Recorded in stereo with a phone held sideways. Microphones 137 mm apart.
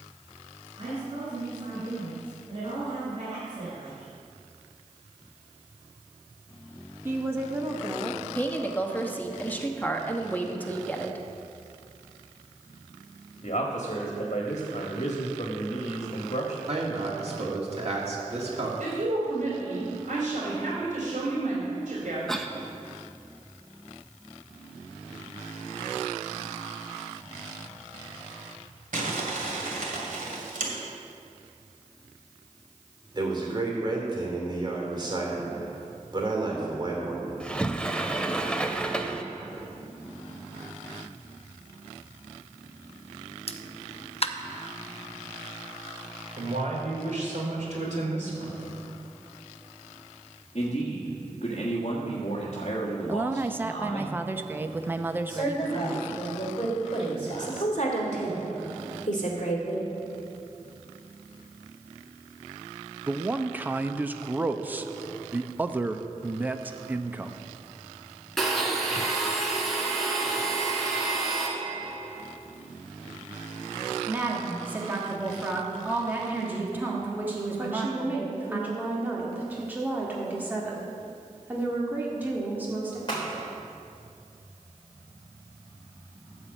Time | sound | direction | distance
0.8 | a woman speaking | 40° right (ahead or behind) | 4 m
7.0 | a woman speaking | 20° right (ahead or behind) | 0.8 m
8.3 | a woman speaking | 15° left (ahead or behind) | 1.0 m
13.4 | a man speaking | 60° left (ahead or behind) | 1.2 m
16.7 | a man speaking | 50° right (ahead or behind) | 2.5 m
18.8 | a woman speaking | 75° right (ahead or behind) | 3.5 m
22.3 | a cough | centre (ahead or behind) | 0.8 m
28.9 | crumpling | 85° right | 2 m
33.1 | a man speaking | 35° right (ahead or behind) | 3 m
37.4 | a sliding door | 10° left (ahead or behind) | 0.6 m
43.5 | a pop | 50° left (ahead or behind) | 0.6 m
46.4 | a man speaking | 65° right (ahead or behind) | 3 m
50.5 | a man speaking | 55° left (ahead or behind) | 1.7 m
53.1 | a woman speaking | 15° right (ahead or behind) | 0.5 m
55.3 | a woman speaking | 45° left (ahead or behind) | 4 m
57.4 | a woman speaking | 65° left (ahead or behind) | 2.5 m
63.1 | a man speaking | 15° right (ahead or behind) | 0.5 m
68.4 | a blender | centre (ahead or behind) | 2.0 m
74.1 | a woman speaking | 15° right (ahead or behind) | 1.6 m
77.6 | a woman speaking | 15° right (ahead or behind) | 1.5 m
83.1 | a crack | 40° left (ahead or behind) | 3.5 m